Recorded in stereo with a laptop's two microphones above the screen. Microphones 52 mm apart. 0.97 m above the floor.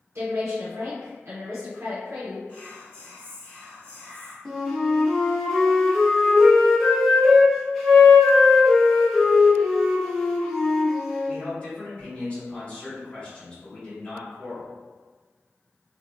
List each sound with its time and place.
0.1 s a woman speaking: 65° right (ahead or behind), 0.7 m
2.5 s whispering: 55° left (ahead or behind), 1.3 m
4.5 s a flute: 5° left (ahead or behind), 0.9 m
11.3 s a man speaking: 25° left (ahead or behind), 1.1 m